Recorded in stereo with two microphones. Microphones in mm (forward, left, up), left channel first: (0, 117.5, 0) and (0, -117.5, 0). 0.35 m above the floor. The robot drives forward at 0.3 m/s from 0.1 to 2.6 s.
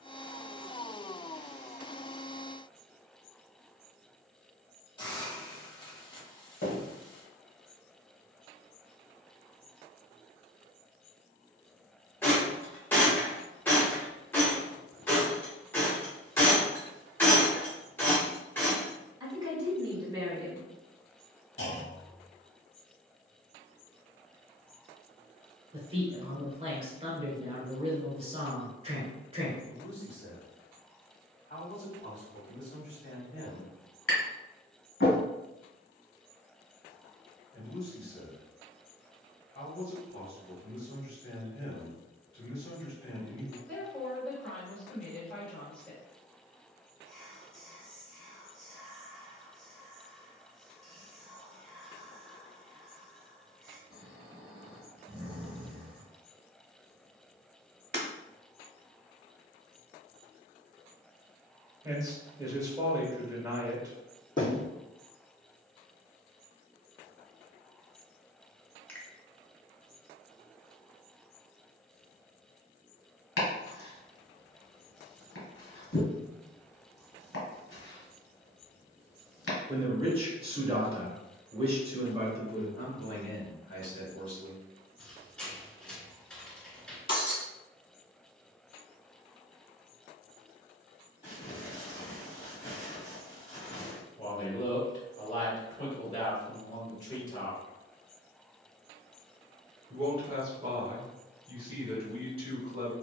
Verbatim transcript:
I think I did mean to marry you. The feet upon the planks thundered down the rhythm of the song. Tramp, tramp. Lucy said, how was it possible to misunderstand him? And Lucy said, how was it possible to misunderstand him, to misunderstand anything? Therefore, the crime was committed by John Smith. Hence, it is folly to deny it. When the rich Sudatta wished to invite the Buddha, I'm going in, I said hoarsely. While they looked, a light twinkled out from among the treetops. You won't pass by. You see that we two clever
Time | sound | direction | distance
5.0 | a hiss | 20° left (ahead or behind) | 0.7 m
6.6 | a thud | 65° left (ahead or behind) | 1.0 m
12.2 | a rattle | 10° left (ahead or behind) | 1.0 m
19.2 | a woman speaking | 20° right (ahead or behind) | 1.1 m
21.6 | a clunk | 55° left (ahead or behind) | 1.8 m
25.7 | a man speaking | 25° right (ahead or behind) | 1.1 m
29.7 | a man speaking | 45° left (ahead or behind) | 1.9 m
34.1 | tapping | 65° left (ahead or behind) | 1.7 m
37.5 | a man speaking | 55° left (ahead or behind) | 1.8 m
43.7 | a woman speaking | 5° left (ahead or behind) | 1.7 m
47.0 | whispering | 5° left (ahead or behind) | 1.0 m
53.9 | snoring | 5° right (ahead or behind) | 1.2 m
57.9 | breaking glass | 45° right (ahead or behind) | 0.8 m
61.8 | a man speaking | 15° right (ahead or behind) | 1.0 m
64.4 | a thud | 35° left (ahead or behind) | 1.1 m
68.9 | a finger snap | 10° left (ahead or behind) | 0.7 m
73.4 | chopping | 80° left | 1.6 m
79.7 | a man speaking | 25° right (ahead or behind) | 0.9 m
82.8 | a man speaking | 55° left (ahead or behind) | 1.4 m
85.0 | a squeak | 5° left (ahead or behind) | 1.1 m
87.1 | breaking glass | 60° left (ahead or behind) | 0.9 m
91.2 | crumpling | 30° left (ahead or behind) | 1.2 m
94.2 | a man speaking | 30° left (ahead or behind) | 1.6 m
99.9 | a man speaking | 25° right (ahead or behind) | 1.4 m